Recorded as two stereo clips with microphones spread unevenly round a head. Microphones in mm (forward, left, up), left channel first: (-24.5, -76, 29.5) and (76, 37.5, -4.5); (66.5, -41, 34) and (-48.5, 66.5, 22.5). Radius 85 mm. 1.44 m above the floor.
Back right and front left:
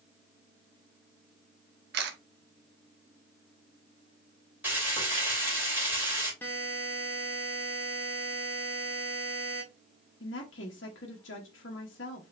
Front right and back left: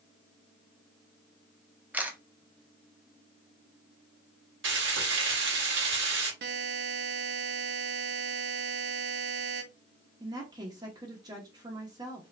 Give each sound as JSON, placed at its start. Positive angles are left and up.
{"t": 1.9, "sound": "a camera shutter", "azimuth_deg": 55, "distance_m": 1.0}
{"t": 4.6, "sound": "frying", "azimuth_deg": 135, "distance_m": 3.0}
{"t": 6.4, "sound": "a buzzer", "azimuth_deg": 145, "distance_m": 1.1}
{"t": 10.2, "sound": "a woman speaking", "azimuth_deg": -155, "distance_m": 1.2}